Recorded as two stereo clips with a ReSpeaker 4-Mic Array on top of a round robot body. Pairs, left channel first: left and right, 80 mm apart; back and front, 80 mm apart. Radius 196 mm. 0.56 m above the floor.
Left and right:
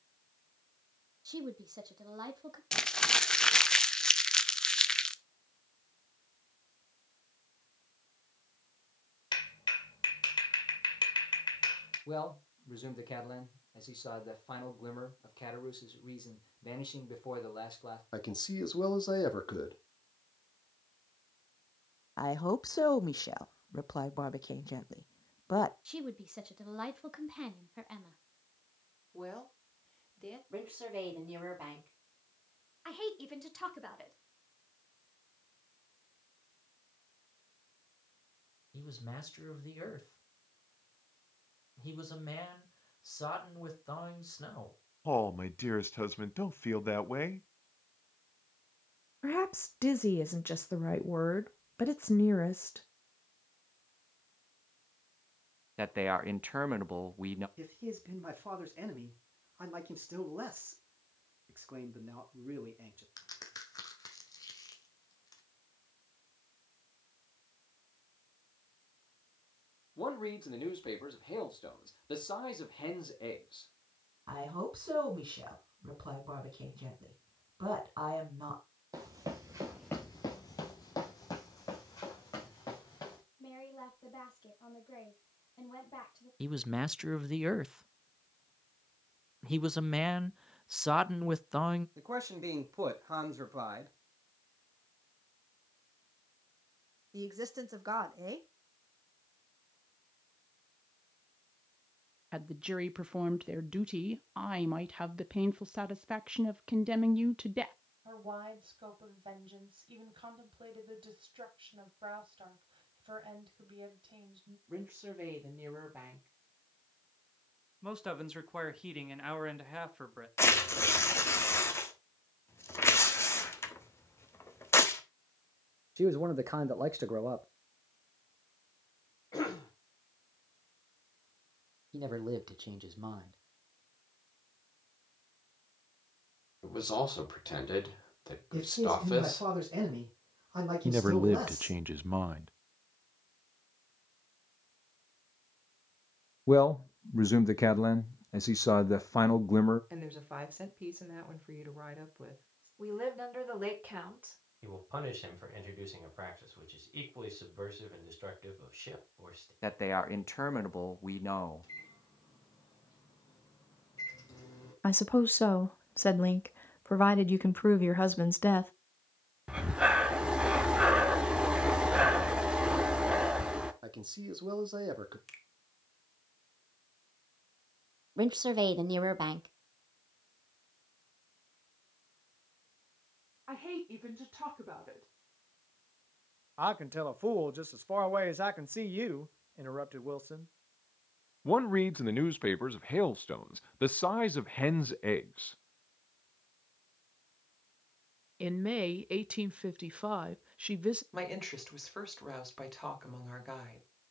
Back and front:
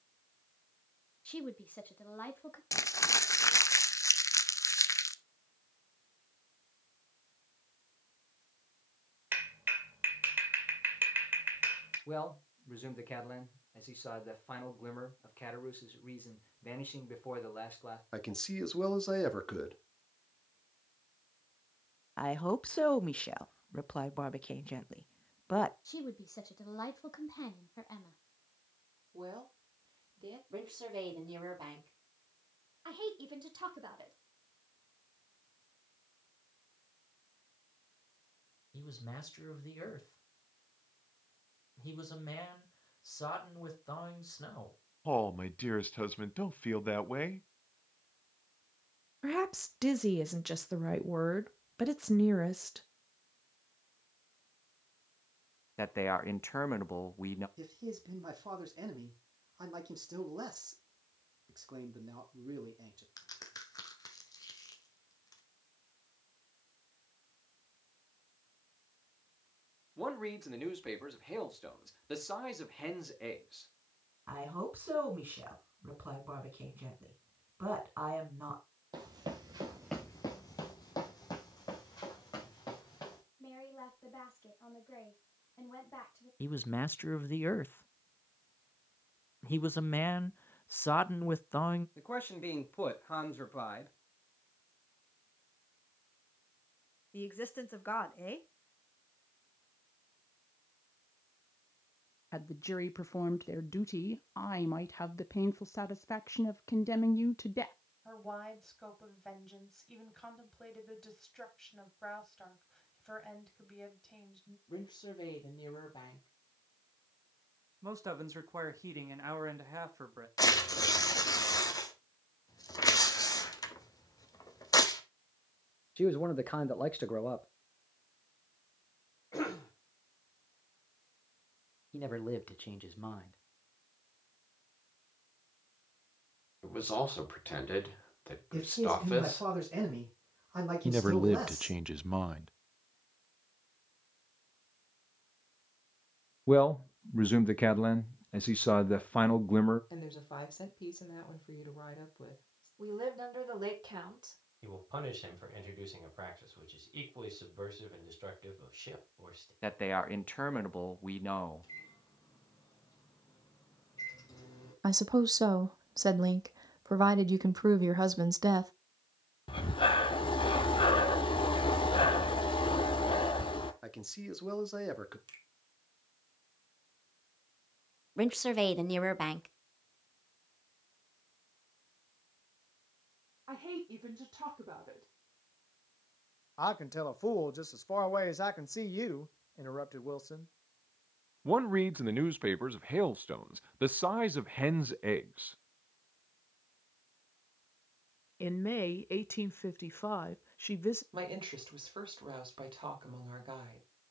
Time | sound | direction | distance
1.2 | a woman speaking | 110° right | 1.5 m
2.7 | crumpling | 165° left | 0.8 m
9.3 | a clap | 65° left | 2.5 m
12.1 | a man speaking | 110° left | 2.5 m
18.1 | a man speaking | 95° left | 1.6 m
22.2 | a woman speaking | 105° left | 0.7 m
25.9 | a woman speaking | 165° right | 1.6 m
29.1 | a woman speaking | 10° left | 3 m
30.5 | a woman speaking | 20° right | 4.5 m
32.9 | a woman speaking | straight ahead | 2.5 m
38.7 | a man speaking | 135° left | 3.5 m
45.0 | a man speaking | 125° left | 0.8 m
49.2 | a woman speaking | 85° left | 1.0 m
55.8 | a man speaking | 150° right | 0.8 m
57.6 | a man speaking | 30° right | 2 m
63.2 | a crack | 135° left | 1.8 m
70.0 | a man speaking | 90° left | 2.5 m
74.3 | a woman speaking | 65° right | 6 m
78.9 | running footsteps | 40° right | 1.2 m
83.4 | a woman speaking | 125° left | 4 m
86.4 | a man speaking | 165° right | 0.6 m
92.0 | a man speaking | 125° right | 1.8 m
97.1 | a woman speaking | 120° right | 1.3 m
102.3 | a woman speaking | 165° right | 0.7 m
108.0 | a woman speaking | 95° right | 3 m
114.7 | a woman speaking | 165° right | 2 m
117.8 | a man speaking | 15° right | 1.5 m
120.4 | tearing paper | 145° left | 1.6 m
126.0 | a man speaking | 120° right | 0.8 m
129.3 | a cough | 130° left | 3.5 m
131.9 | a man speaking | 115° right | 1.3 m
136.6 | a man speaking | 115° left | 3 m
138.5 | a man speaking | 60° right | 4 m
140.8 | a man speaking | 70° right | 0.6 m
146.5 | a man speaking | 115° left | 0.7 m
149.9 | a woman speaking | 160° right | 2 m
152.8 | a woman speaking | 20° right | 3.5 m
154.6 | a man speaking | 40° right | 4 m
159.6 | a man speaking | 115° left | 1.3 m
161.6 | a microwave | 135° left | 3.5 m
164.8 | a woman speaking | 30° left | 0.9 m
169.5 | breathing | 170° right | 0.8 m
173.8 | a man speaking | 85° right | 1.4 m
175.3 | a finger snap | straight ahead | 2 m
178.2 | a woman speaking | 90° right | 0.9 m
183.5 | a woman speaking | 25° right | 2.5 m
186.6 | a man speaking | 145° right | 0.8 m
191.4 | a man speaking | 40° left | 0.6 m
198.4 | a woman speaking | 155° right | 0.8 m
201.1 | a woman speaking | straight ahead | 3 m